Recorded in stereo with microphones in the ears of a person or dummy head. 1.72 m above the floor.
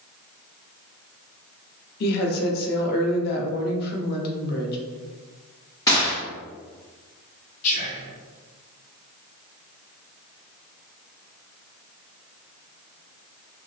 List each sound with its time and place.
2.0 s a woman speaking: 55° left (ahead or behind), 0.9 m
5.9 s a gunshot: 15° left (ahead or behind), 1.1 m
7.6 s whispering: 40° left (ahead or behind), 0.6 m